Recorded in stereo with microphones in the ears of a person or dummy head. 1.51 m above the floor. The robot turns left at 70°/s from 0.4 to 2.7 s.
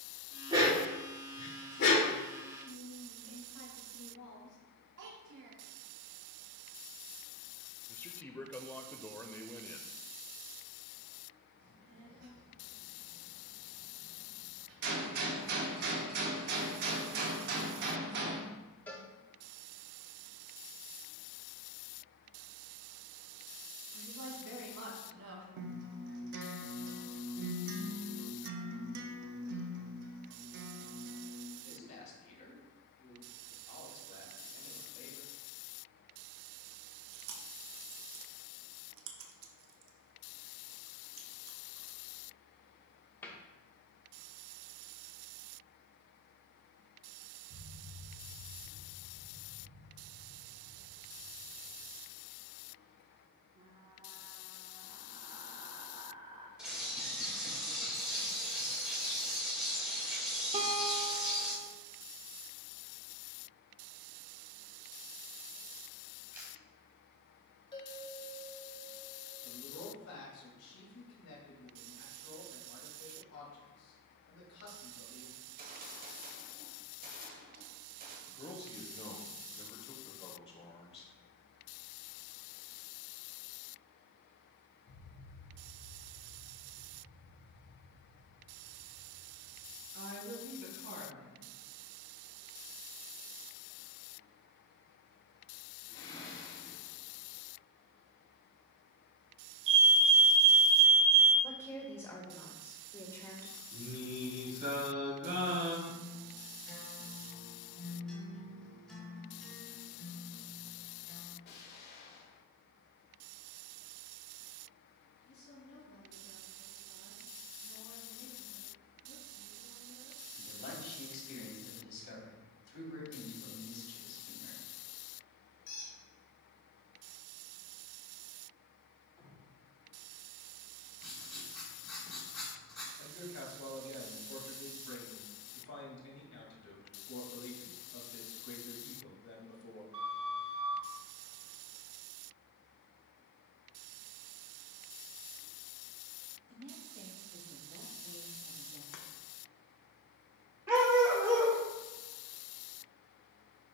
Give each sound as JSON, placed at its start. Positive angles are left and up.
{"t": 0.5, "sound": "a dog barking", "side_deg": -25, "distance_m": 2.0}
{"t": 2.6, "sound": "a woman speaking", "side_deg": 80, "distance_m": 2.0}
{"t": 5.0, "sound": "a child speaking", "side_deg": -55, "distance_m": 0.6}
{"t": 7.9, "sound": "a man speaking", "side_deg": 10, "distance_m": 0.6}
{"t": 11.6, "sound": "a child speaking", "side_deg": -80, "distance_m": 2.5}
{"t": 14.8, "sound": "a gunshot", "side_deg": -55, "distance_m": 1.0}
{"t": 18.9, "sound": "a cowbell", "side_deg": 10, "distance_m": 1.8}
{"t": 23.9, "sound": "a woman speaking", "side_deg": -75, "distance_m": 2.0}
{"t": 25.6, "sound": "a guitar", "side_deg": -55, "distance_m": 0.8}
{"t": 31.6, "sound": "a man speaking", "side_deg": 45, "distance_m": 3.0}
{"t": 37.1, "sound": "chewing", "side_deg": -70, "distance_m": 1.1}
{"t": 43.2, "sound": "a cupboard door", "side_deg": 15, "distance_m": 1.2}
{"t": 47.5, "sound": "an explosion", "side_deg": -65, "distance_m": 1.2}
{"t": 53.5, "sound": "frying", "side_deg": -25, "distance_m": 1.1}
{"t": 56.6, "sound": "a bird", "side_deg": 0, "distance_m": 1.8}
{"t": 60.5, "sound": "a guitar", "side_deg": -35, "distance_m": 1.2}
{"t": 66.3, "sound": "a camera shutter", "side_deg": -10, "distance_m": 1.7}
{"t": 67.7, "sound": "a bell", "side_deg": 25, "distance_m": 0.9}
{"t": 69.4, "sound": "a man speaking", "side_deg": 90, "distance_m": 2.0}
{"t": 75.4, "sound": "a gunshot", "side_deg": -40, "distance_m": 0.9}
{"t": 78.3, "sound": "a man speaking", "side_deg": 30, "distance_m": 1.1}
{"t": 84.9, "sound": "an explosion", "side_deg": 50, "distance_m": 2.0}
{"t": 89.9, "sound": "a woman speaking", "side_deg": -55, "distance_m": 2.5}
{"t": 95.9, "sound": "a whoosh", "side_deg": 30, "distance_m": 3.0}
{"t": 99.7, "sound": "a fire alarm", "side_deg": -70, "distance_m": 2.5}
{"t": 101.4, "sound": "a woman speaking", "side_deg": 15, "distance_m": 1.5}
{"t": 103.7, "sound": "singing", "side_deg": -45, "distance_m": 3.5}
{"t": 105.9, "sound": "a guitar", "side_deg": 10, "distance_m": 2.5}
{"t": 111.5, "sound": "an explosion", "side_deg": 55, "distance_m": 1.5}
{"t": 115.2, "sound": "a woman speaking", "side_deg": 55, "distance_m": 3.0}
{"t": 120.4, "sound": "a man speaking", "side_deg": 55, "distance_m": 3.5}
{"t": 125.7, "sound": "a squeak", "side_deg": 55, "distance_m": 2.0}
{"t": 129.2, "sound": "dripping", "side_deg": 30, "distance_m": 1.9}
{"t": 131.0, "sound": "writing", "side_deg": 0, "distance_m": 2.5}
{"t": 133.0, "sound": "a man speaking", "side_deg": 85, "distance_m": 2.0}
{"t": 139.9, "sound": "a flute", "side_deg": -30, "distance_m": 1.1}
{"t": 146.5, "sound": "a woman speaking", "side_deg": -40, "distance_m": 3.0}
{"t": 148.9, "sound": "chopping", "side_deg": 65, "distance_m": 0.8}
{"t": 150.7, "sound": "a dog barking", "side_deg": -15, "distance_m": 2.5}